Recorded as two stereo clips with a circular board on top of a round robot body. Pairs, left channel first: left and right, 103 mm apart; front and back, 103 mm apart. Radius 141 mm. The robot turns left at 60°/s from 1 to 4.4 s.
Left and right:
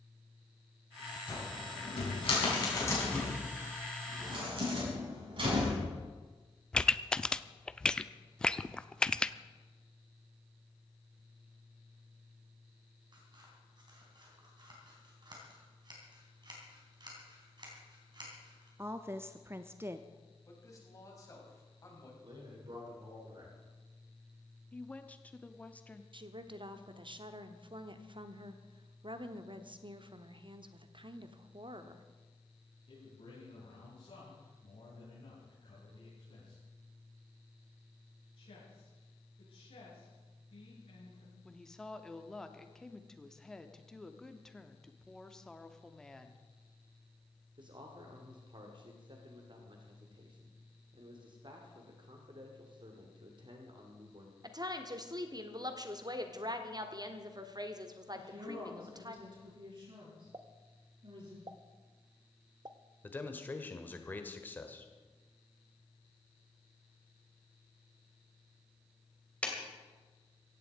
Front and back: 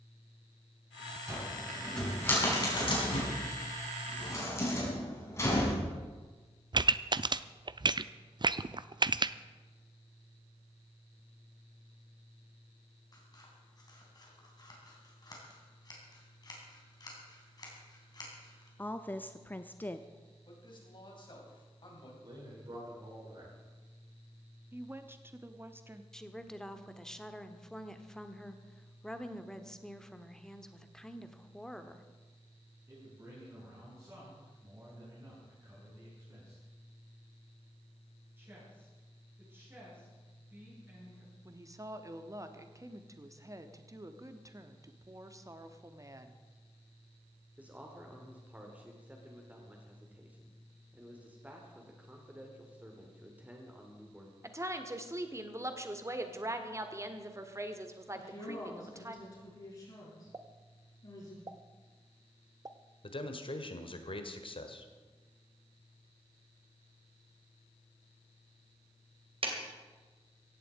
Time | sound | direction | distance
1.3 | a cupboard door | 125° left | 5.5 m
6.7 | a pop | 170° left | 0.6 m
13.1 | scissors | 45° right | 3.5 m
18.8 | a woman speaking | 50° right | 0.8 m
20.5 | a man speaking | 35° left | 4 m
22.2 | a man speaking | 135° right | 8 m
24.7 | a woman speaking | 145° left | 1.1 m
26.1 | a woman speaking | 85° right | 1.3 m
32.9 | a man speaking | 120° left | 6.5 m
38.4 | a woman speaking | 115° left | 8 m
41.5 | a woman speaking | 170° left | 1.4 m
47.6 | a man speaking | 110° right | 2.5 m
54.4 | a woman speaking | 125° right | 1.7 m
58.1 | a woman speaking | 50° right | 6.5 m
60.3 | a pop | 130° right | 0.7 m
63.0 | a man speaking | 20° left | 1.7 m
69.4 | a clap | 170° left | 3 m